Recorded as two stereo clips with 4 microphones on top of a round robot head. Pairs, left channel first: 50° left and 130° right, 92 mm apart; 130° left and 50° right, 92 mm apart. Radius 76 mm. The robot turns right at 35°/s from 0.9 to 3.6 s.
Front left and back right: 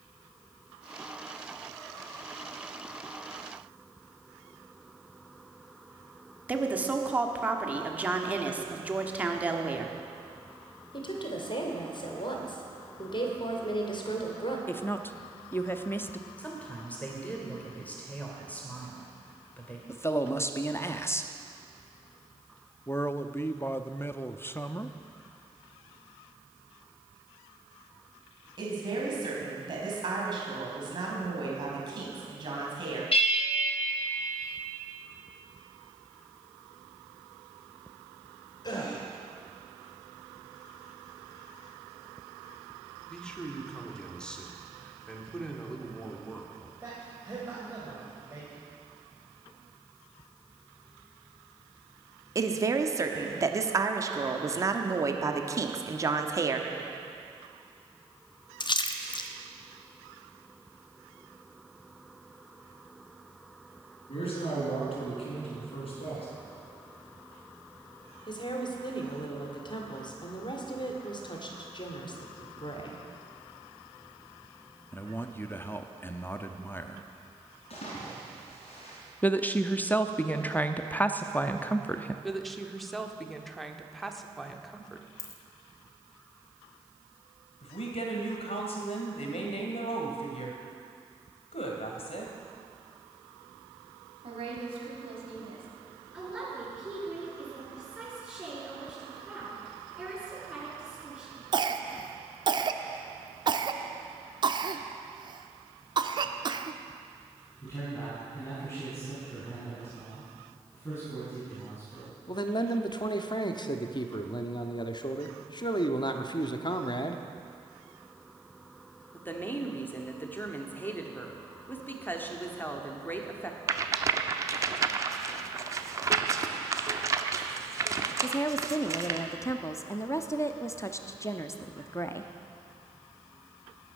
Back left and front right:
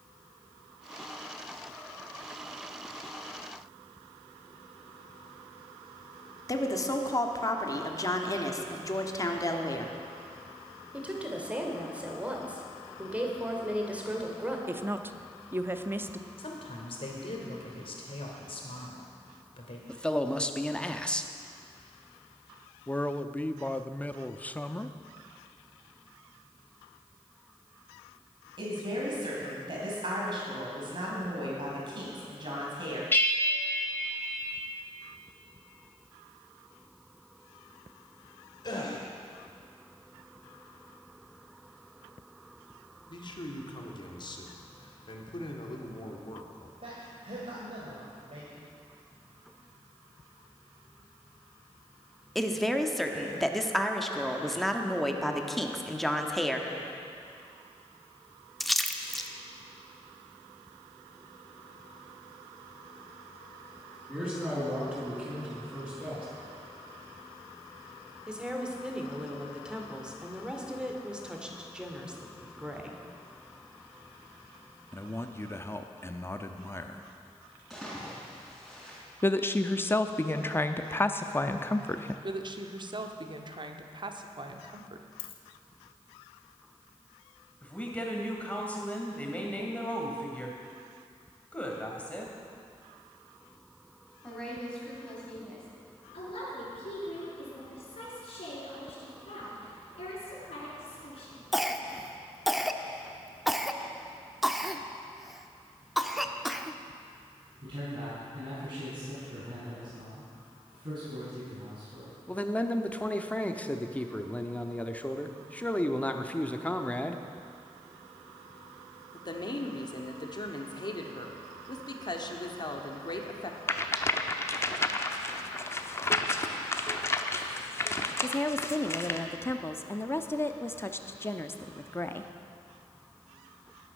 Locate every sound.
6.5 s a woman speaking: 165° left, 1.5 m
10.9 s a woman speaking: 25° left, 2.5 m
14.7 s a woman speaking: straight ahead, 0.9 m
16.4 s a woman speaking: 125° left, 3 m
19.9 s a man speaking: 60° left, 1.0 m
22.9 s a man speaking: 75° left, 0.7 m
28.6 s a woman speaking: 90° right, 4.5 m
33.1 s a bell: 60° left, 4 m
38.6 s a gasp: 90° left, 3 m
43.1 s a man speaking: 130° left, 1.9 m
46.8 s a man speaking: 65° right, 3 m
52.4 s a woman speaking: 145° right, 1.3 m
58.6 s a splash: 40° left, 1.0 m
64.1 s a man speaking: 25° left, 6 m
68.3 s a woman speaking: 30° left, 2 m
74.9 s a man speaking: 95° left, 0.9 m
77.7 s a splash: 40° left, 4.5 m
79.2 s a woman speaking: 100° left, 0.7 m
82.2 s a woman speaking: 40° right, 1.3 m
85.2 s a dropped coin: 110° left, 1.1 m
87.6 s a woman speaking: 55° left, 2.5 m
94.2 s a woman speaking: 150° right, 4 m
96.1 s a woman speaking: 155° left, 6.5 m
101.5 s a cough: 140° right, 1.1 m
107.6 s a man speaking: 10° right, 5.5 m
112.3 s a man speaking: 60° left, 0.9 m
119.1 s a woman speaking: 115° left, 1.6 m
123.7 s a rattle: 175° right, 0.9 m
128.2 s a woman speaking: 85° left, 0.8 m